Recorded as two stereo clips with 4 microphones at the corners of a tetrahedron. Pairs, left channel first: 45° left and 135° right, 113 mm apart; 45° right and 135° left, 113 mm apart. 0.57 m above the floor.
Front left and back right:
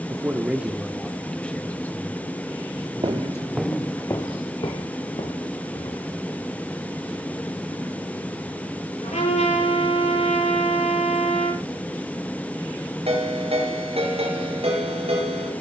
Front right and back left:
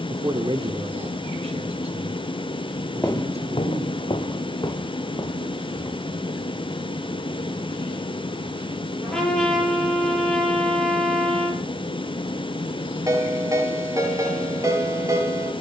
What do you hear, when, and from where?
0.1 s a man speaking: 175° left, 1.5 m; by 4.0 s 110° left, 5.5 m
3.0 s footsteps: 110° right, 0.9 m; by 6.1 s 15° left, 3 m
9.0 s a trumpet: 40° left, 9 m
13.1 s a ringtone: 165° right, 5.5 m